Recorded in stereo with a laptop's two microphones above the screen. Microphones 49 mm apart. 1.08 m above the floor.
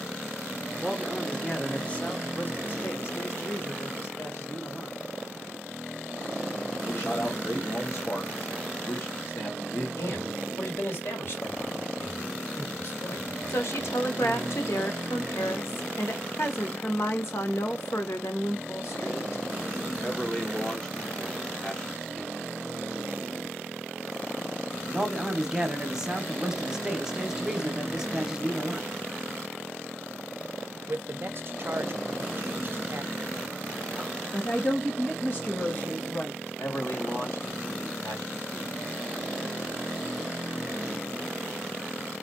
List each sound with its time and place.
0.7 s a man speaking: 5° left (ahead or behind), 1.6 m; by 5.0 s 65° left (ahead or behind), 1.9 m
6.8 s a man speaking: 65° left (ahead or behind), 1.2 m
10.0 s a man speaking: 60° left (ahead or behind), 2.5 m
13.5 s a woman speaking: 60° left (ahead or behind), 0.8 m
20.0 s a man speaking: 15° left (ahead or behind), 1.4 m
24.9 s a man speaking: 10° right (ahead or behind), 0.8 m
30.9 s a man speaking: 50° right (ahead or behind), 0.6 m
34.0 s a woman speaking: 60° left (ahead or behind), 1.0 m
36.6 s a man speaking: 75° left (ahead or behind), 2.5 m